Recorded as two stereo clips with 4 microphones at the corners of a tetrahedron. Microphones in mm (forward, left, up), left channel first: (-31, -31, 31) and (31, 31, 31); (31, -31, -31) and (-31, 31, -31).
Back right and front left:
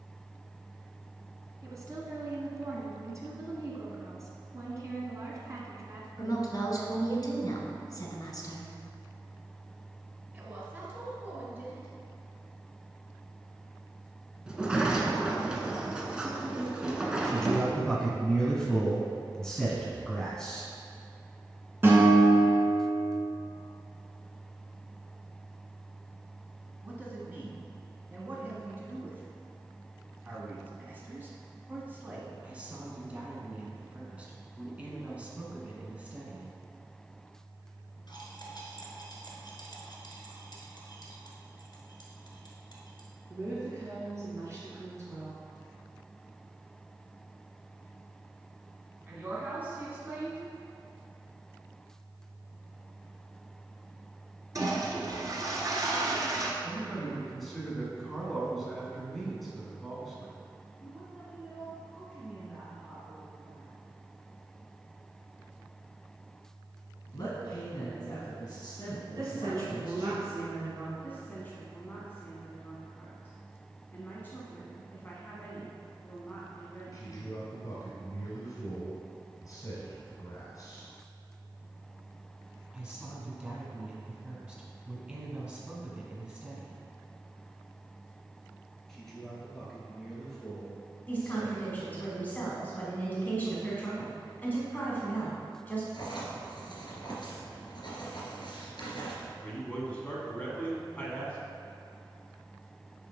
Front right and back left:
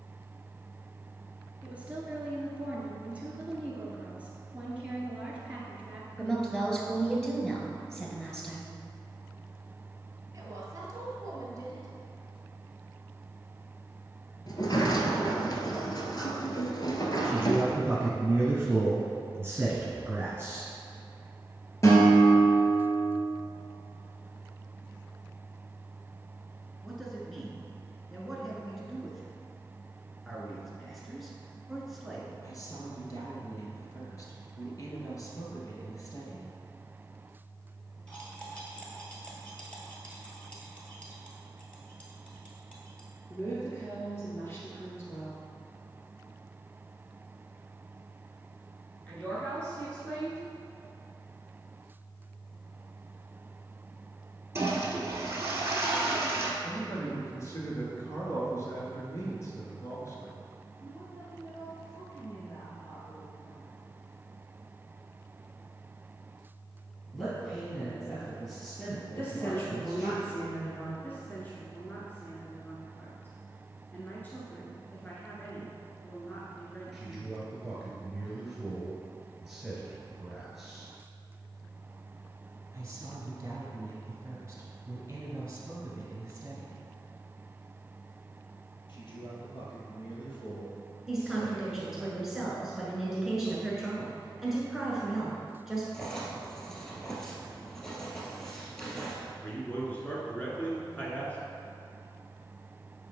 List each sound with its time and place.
1.6 s a woman speaking: 70° left, 1.5 m
6.2 s a woman speaking: 125° right, 1.5 m
10.3 s a woman speaking: 100° left, 1.9 m
14.5 s a sliding door: 35° right, 0.9 m
17.2 s a man speaking: 145° left, 1.8 m
21.8 s a guitar: 10° right, 2 m
26.8 s a man speaking: 45° left, 1.5 m
32.4 s a woman speaking: 25° right, 1.6 m
38.1 s cutlery clinking: 125° right, 1.6 m
43.3 s a woman speaking: 5° left, 2.5 m
49.1 s a woman speaking: 10° left, 1.7 m
54.5 s a toilet flushing: 80° left, 1.2 m
56.6 s a man speaking: 50° right, 1.9 m
60.8 s a woman speaking: 40° right, 2.5 m
67.1 s a man speaking: 120° right, 2 m
69.2 s a woman speaking: 15° left, 2.5 m
71.0 s a woman speaking: 95° right, 1.2 m
76.9 s a man speaking: 135° right, 1.3 m
82.7 s a woman speaking: 105° left, 1.9 m
88.9 s a man speaking: 50° right, 2.5 m
91.1 s a woman speaking: 150° right, 1.6 m
95.9 s writing: 125° right, 2.5 m
99.4 s a man speaking: 85° right, 1.6 m